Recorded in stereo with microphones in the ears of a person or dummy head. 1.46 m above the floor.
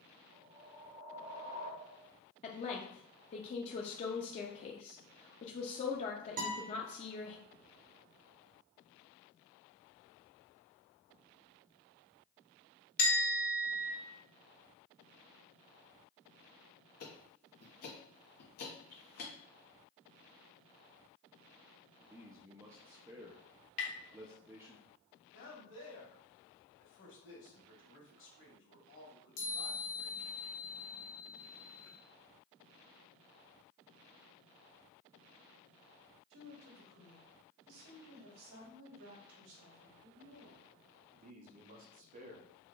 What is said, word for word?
At length, they came to a stone staircase, which was so dark that you could not see your hand. These you must spare, lest they should... Down there! First this and her terrific screams were all that could die for her. To it to the queen, seemed to have suddenly dropped herself into the room. These we must spare,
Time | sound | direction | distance
0.3 | a whoosh | 45° right (ahead or behind) | 1.3 m
2.4 | a woman speaking | 35° left (ahead or behind) | 0.5 m
6.4 | a guitar | 45° right (ahead or behind) | 2 m
13.0 | a bell | 50° left (ahead or behind) | 1.2 m
17.0 | ticking | 45° left (ahead or behind) | 0.9 m
22.0 | a man speaking | 15° right (ahead or behind) | 0.5 m
23.8 | tapping | 40° left (ahead or behind) | 1.0 m
25.3 | a man speaking | 65° left (ahead or behind) | 1.7 m
29.4 | a chime | 55° left (ahead or behind) | 1.1 m
36.3 | a woman speaking | 75° right (ahead or behind) | 1.7 m
41.1 | a man speaking | 40° right (ahead or behind) | 0.6 m